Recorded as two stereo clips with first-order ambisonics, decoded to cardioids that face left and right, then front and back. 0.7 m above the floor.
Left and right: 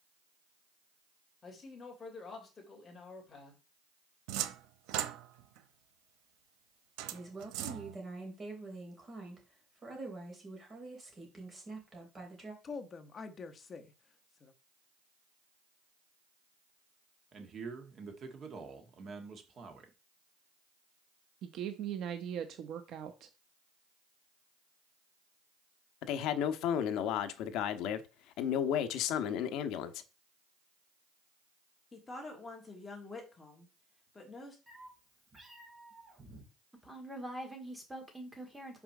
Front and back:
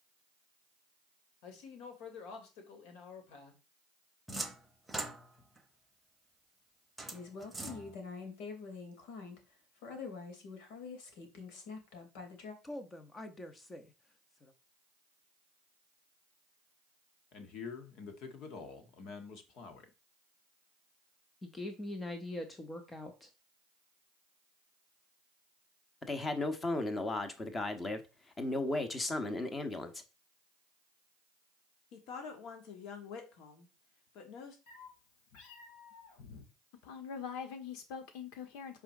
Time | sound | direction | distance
1.4 | a man speaking | 15° left | 3 m
4.3 | a cupboard door | 90° right | 0.9 m
7.1 | a woman speaking | 15° right | 3.5 m
12.6 | a woman speaking | 55° left | 0.9 m
17.3 | a man speaking | 30° right | 1.7 m
21.4 | a woman speaking | 70° right | 0.8 m
26.0 | a man speaking | 70° left | 1.0 m
31.9 | a woman speaking | 15° left | 1.8 m
34.7 | a cat meowing | 10° right | 2.5 m
36.7 | a woman speaking | 5° right | 1.4 m